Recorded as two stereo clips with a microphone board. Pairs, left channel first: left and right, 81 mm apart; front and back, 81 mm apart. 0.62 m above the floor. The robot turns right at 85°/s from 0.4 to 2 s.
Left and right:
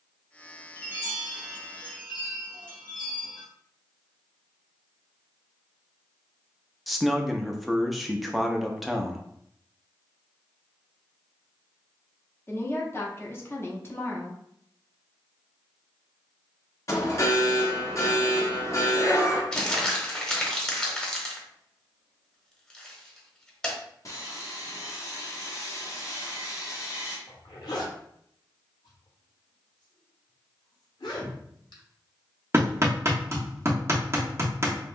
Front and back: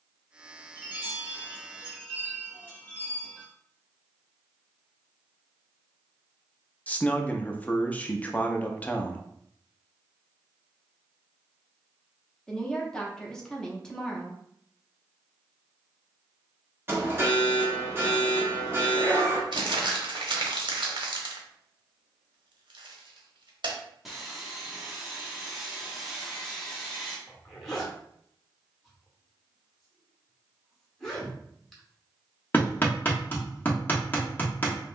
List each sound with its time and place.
0.8 s a chime: 10° left, 2 m; by 3.4 s 115° left, 2 m
6.9 s a man speaking: straight ahead, 0.5 m
12.5 s a woman speaking: 75° left, 0.9 m
16.9 s an alarm: 125° left, 1.0 m
19.5 s crumpling: 165° left, 1.0 m
24.1 s sawing: 90° left, 1.0 m
27.3 s a zipper: 85° left, 1.1 m
32.5 s hammering: 50° right, 1.2 m